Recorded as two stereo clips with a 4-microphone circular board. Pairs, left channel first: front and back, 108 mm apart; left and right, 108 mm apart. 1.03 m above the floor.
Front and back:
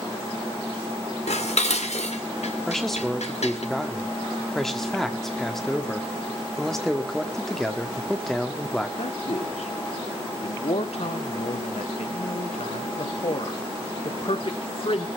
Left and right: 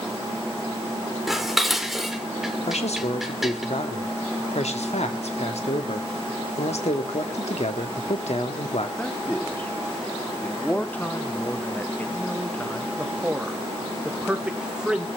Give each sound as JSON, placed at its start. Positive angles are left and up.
{"t": 1.3, "sound": "dishes clattering", "azimuth_deg": 0, "distance_m": 1.8}
{"t": 2.7, "sound": "a man speaking", "azimuth_deg": 85, "distance_m": 2.0}
{"t": 9.0, "sound": "a man speaking", "azimuth_deg": 15, "distance_m": 1.5}
{"t": 13.0, "sound": "a man speaking", "azimuth_deg": -10, "distance_m": 1.4}